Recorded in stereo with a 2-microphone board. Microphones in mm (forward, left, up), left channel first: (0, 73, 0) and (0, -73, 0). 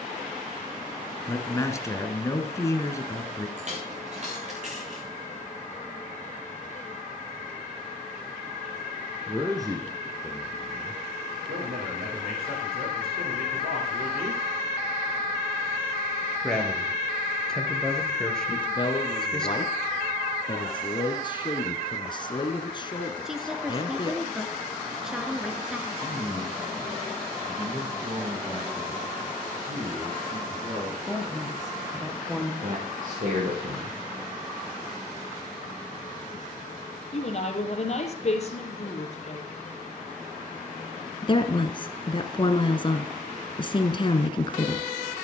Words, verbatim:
Let the master have no fears about Britain. Where is he? You'll never let him make such a joke as spinning it to off, will he? Gravity, tempered by the parachute. Its belly is white, and its legs shaded from the slate of its shoulders. She's like her speaking book, shouting right past. Hmm. Another throwing backward. Here she throws. That means that one cat stared at him. You and I will have a nice basin of gruel together. There it was, about four miles off, the same town they concluded.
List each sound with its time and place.
1.3 s a man speaking: 20° left (ahead or behind), 1.8 m
3.6 s a dropped coin: 50° right (ahead or behind), 5 m
9.3 s a man speaking: 25° right (ahead or behind), 1.6 m
11.5 s a man speaking: 80° right, 7.5 m
16.4 s a man speaking: 5° left (ahead or behind), 2.5 m
18.5 s a man speaking: 30° left (ahead or behind), 1.8 m
23.2 s a woman speaking: 5° right (ahead or behind), 1.3 m
26.0 s a man speaking: 55° right (ahead or behind), 8 m
31.0 s a woman speaking: 5° right (ahead or behind), 4 m
32.6 s a man speaking: 65° right (ahead or behind), 4.5 m
37.1 s a woman speaking: 45° left (ahead or behind), 3 m
41.2 s a woman speaking: 35° left (ahead or behind), 1.3 m